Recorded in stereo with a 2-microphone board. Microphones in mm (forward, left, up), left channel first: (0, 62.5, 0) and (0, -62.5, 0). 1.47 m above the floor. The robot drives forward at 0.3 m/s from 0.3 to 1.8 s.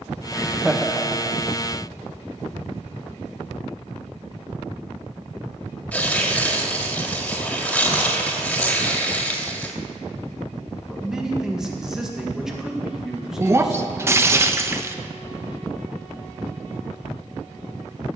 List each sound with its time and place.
0.3 s laughter: 5° right (ahead or behind), 0.6 m
5.9 s tearing paper: 10° left (ahead or behind), 1.9 m
10.9 s a man speaking: 5° right (ahead or behind), 1.8 m
13.4 s breaking glass: 20° right (ahead or behind), 0.7 m